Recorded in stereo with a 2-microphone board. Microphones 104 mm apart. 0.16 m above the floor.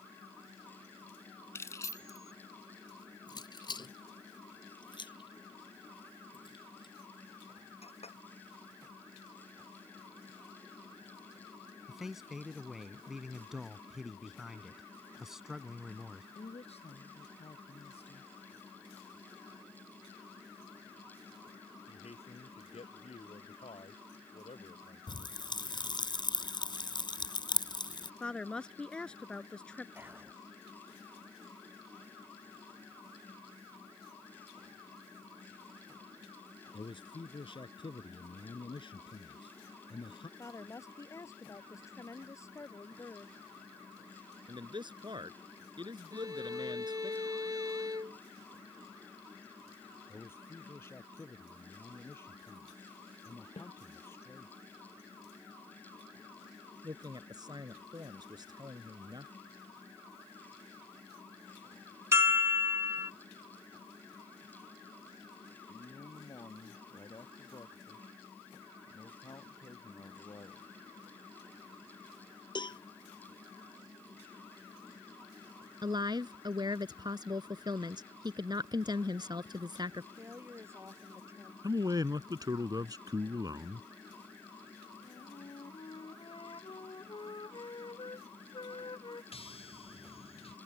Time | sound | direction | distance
1.6 | keys jangling | 25° left (ahead or behind) | ?
7.8 | a clink | 75° left (ahead or behind) | ?
11.9 | a man speaking | 5° right (ahead or behind) | ?
16.4 | a woman speaking | 75° left (ahead or behind) | ?
21.9 | a man speaking | 85° left | ?
25.1 | a pop | 45° left (ahead or behind) | ?
28.2 | a woman speaking | 10° left (ahead or behind) | ?
29.9 | whispering | 20° right (ahead or behind) | ?
36.7 | a man speaking | 55° left (ahead or behind) | ?
40.4 | a woman speaking | 30° left (ahead or behind) | ?
44.5 | a man speaking | 50° right (ahead or behind) | ?
46.1 | a violin | 40° right (ahead or behind) | ?
50.1 | a man speaking | 25° left (ahead or behind) | ?
53.6 | a snare drum | 80° left | ?
56.8 | a man speaking | 45° right (ahead or behind) | ?
62.1 | a chime | 25° right (ahead or behind) | ?
65.7 | a man speaking | 40° left (ahead or behind) | ?
72.5 | a cowbell | 45° left (ahead or behind) | ?
75.8 | a woman speaking | 45° right (ahead or behind) | ?
80.2 | a woman speaking | 25° right (ahead or behind) | ?
81.6 | a man speaking | 40° right (ahead or behind) | ?
85.0 | a flute | 50° left (ahead or behind) | ?
89.3 | a chime | 65° left (ahead or behind) | ?